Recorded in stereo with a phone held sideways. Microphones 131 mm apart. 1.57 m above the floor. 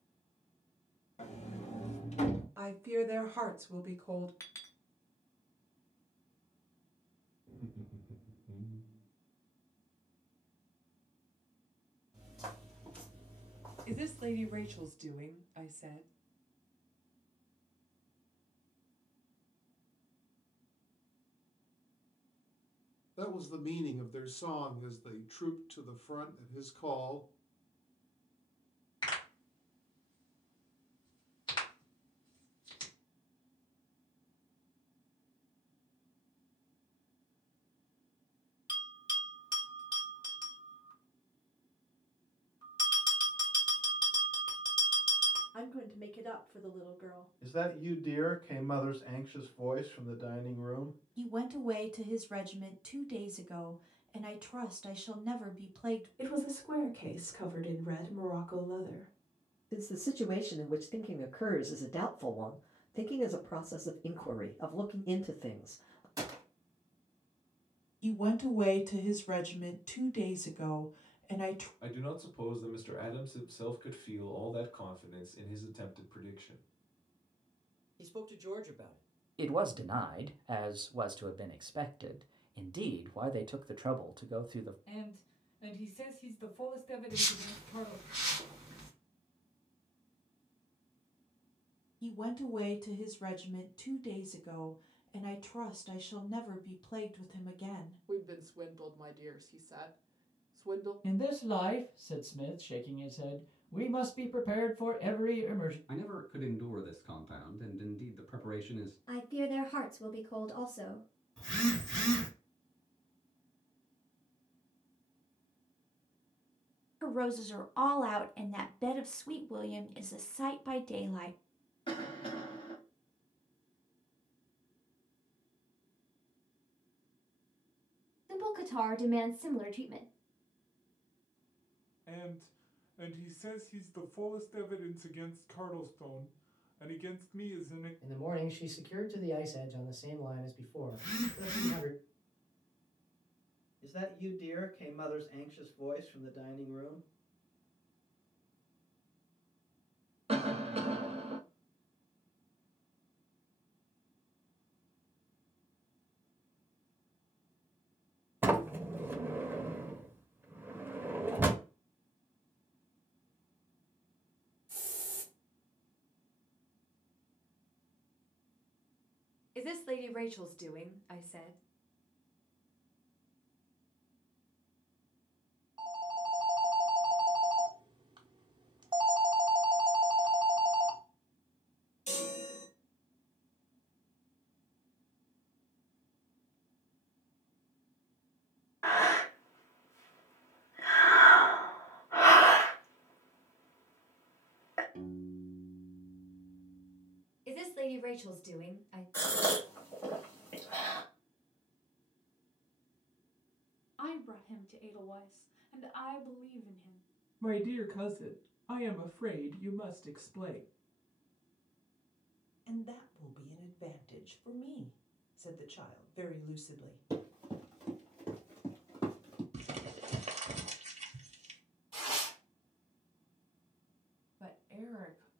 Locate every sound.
1.2 s a sliding door: 60° left (ahead or behind), 0.6 m
2.6 s a woman speaking: 20° right (ahead or behind), 0.9 m
4.4 s a clink: 20° left (ahead or behind), 0.7 m
7.5 s laughter: 25° right (ahead or behind), 0.7 m
12.1 s footsteps: 5° right (ahead or behind), 1.7 m; by 14.9 s 40° left (ahead or behind), 2 m
13.9 s a woman speaking: 70° right (ahead or behind), 0.7 m
23.2 s a man speaking: 50° left (ahead or behind), 0.7 m
29.0 s a pop: 35° left (ahead or behind), 1.8 m
38.7 s a bell: 35° left (ahead or behind), 1.5 m
45.5 s a woman speaking: 5° left (ahead or behind), 0.8 m
47.4 s a man speaking: 35° left (ahead or behind), 1.8 m
51.2 s a woman speaking: 10° right (ahead or behind), 1.2 m
56.2 s a woman speaking: 15° left (ahead or behind), 1.5 m
59.7 s a man speaking: 20° left (ahead or behind), 0.6 m
66.2 s a gunshot: 25° right (ahead or behind), 0.9 m
68.0 s a woman speaking: 65° left (ahead or behind), 1.1 m
71.8 s a man speaking: 35° left (ahead or behind), 1.4 m
78.0 s a man speaking: 25° right (ahead or behind), 0.7 m
79.4 s a man speaking: 35° right (ahead or behind), 0.6 m
84.9 s a man speaking: 45° left (ahead or behind), 1.9 m
87.1 s a whoosh: 5° right (ahead or behind), 1.7 m
92.0 s a woman speaking: 35° left (ahead or behind), 0.7 m
98.1 s a woman speaking: 30° right (ahead or behind), 0.7 m
101.0 s a man speaking: 45° left (ahead or behind), 1.3 m
105.9 s a man speaking: 55° left (ahead or behind), 2.0 m
109.1 s a woman speaking: 30° left (ahead or behind), 0.9 m
111.4 s a phone buzzing: 5° left (ahead or behind), 1.4 m
117.0 s a woman speaking: 5° left (ahead or behind), 0.6 m
121.9 s a cough: 40° left (ahead or behind), 1.4 m
128.3 s a woman speaking: 10° right (ahead or behind), 1.3 m
132.1 s a man speaking: 15° left (ahead or behind), 1.0 m
138.0 s a man speaking: 25° left (ahead or behind), 1.6 m
140.9 s a phone buzzing: 30° left (ahead or behind), 1.2 m
143.8 s a man speaking: 65° left (ahead or behind), 1.4 m
150.3 s a cough: 50° right (ahead or behind), 0.6 m
158.4 s a sliding door: 15° right (ahead or behind), 0.5 m
164.7 s a hiss: 15° right (ahead or behind), 1.5 m
169.6 s a woman speaking: 10° left (ahead or behind), 0.8 m
175.8 s a phone ringing: 35° right (ahead or behind), 0.6 m
182.1 s a chime: 60° left (ahead or behind), 0.9 m
188.8 s breathing: 20° left (ahead or behind), 0.6 m
194.9 s a piano: 80° right, 0.7 m
197.5 s a woman speaking: 55° left (ahead or behind), 1.9 m
199.1 s a gasp: 20° left (ahead or behind), 1.7 m
204.0 s a woman speaking: 55° left (ahead or behind), 0.8 m
207.4 s a woman speaking: centre (ahead or behind), 1.8 m
212.7 s a woman speaking: 45° left (ahead or behind), 0.9 m
217.1 s running footsteps: 20° right (ahead or behind), 1.7 m; by 219.4 s 35° left (ahead or behind), 2 m
219.5 s crumpling: 55° right (ahead or behind), 0.6 m
221.9 s tearing paper: 40° left (ahead or behind), 2 m
224.4 s a woman speaking: 15° right (ahead or behind), 1.1 m